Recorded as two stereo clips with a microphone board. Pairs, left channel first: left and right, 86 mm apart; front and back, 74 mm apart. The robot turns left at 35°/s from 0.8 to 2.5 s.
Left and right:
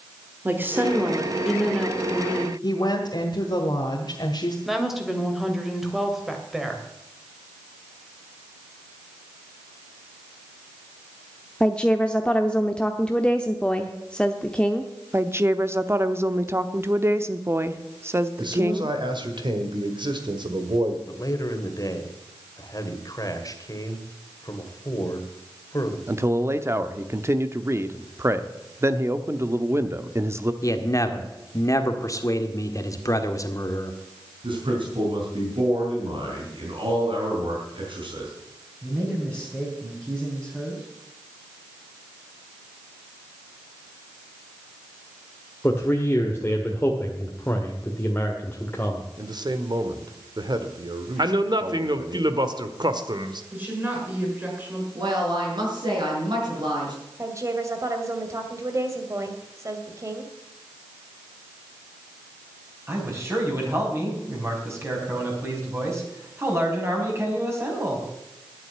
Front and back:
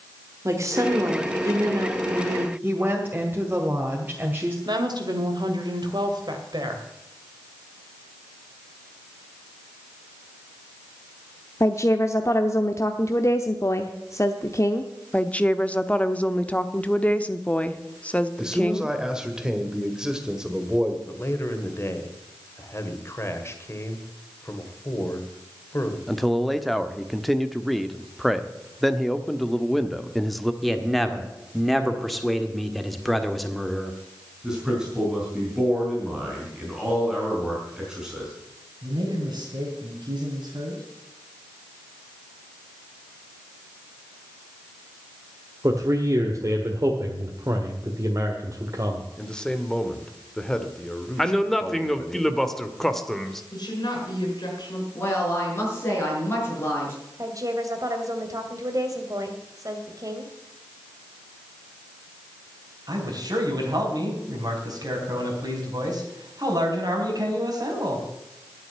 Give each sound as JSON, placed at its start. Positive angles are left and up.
{"t": 0.5, "sound": "a woman speaking", "azimuth_deg": -150, "distance_m": 1.7}
{"t": 2.6, "sound": "a woman speaking", "azimuth_deg": 115, "distance_m": 2.0}
{"t": 4.7, "sound": "a woman speaking", "azimuth_deg": -175, "distance_m": 2.5}
{"t": 11.6, "sound": "a woman speaking", "azimuth_deg": 20, "distance_m": 0.8}
{"t": 15.1, "sound": "a woman speaking", "azimuth_deg": -60, "distance_m": 0.8}
{"t": 18.4, "sound": "a man speaking", "azimuth_deg": -100, "distance_m": 1.8}
{"t": 21.1, "sound": "a man speaking", "azimuth_deg": 50, "distance_m": 2.0}
{"t": 26.1, "sound": "a man speaking", "azimuth_deg": -90, "distance_m": 0.9}
{"t": 30.6, "sound": "a man speaking", "azimuth_deg": 90, "distance_m": 1.5}
{"t": 34.4, "sound": "a man speaking", "azimuth_deg": -100, "distance_m": 5.0}
{"t": 38.8, "sound": "a man speaking", "azimuth_deg": -160, "distance_m": 3.5}
{"t": 45.6, "sound": "a man speaking", "azimuth_deg": 150, "distance_m": 1.6}
{"t": 49.2, "sound": "a man speaking", "azimuth_deg": -75, "distance_m": 1.4}
{"t": 51.2, "sound": "a man speaking", "azimuth_deg": -85, "distance_m": 1.4}
{"t": 53.5, "sound": "a woman speaking", "azimuth_deg": -25, "distance_m": 7.5}
{"t": 55.0, "sound": "a woman speaking", "azimuth_deg": -55, "distance_m": 6.0}
{"t": 57.2, "sound": "a woman speaking", "azimuth_deg": -140, "distance_m": 2.5}
{"t": 62.9, "sound": "a man speaking", "azimuth_deg": -145, "distance_m": 5.0}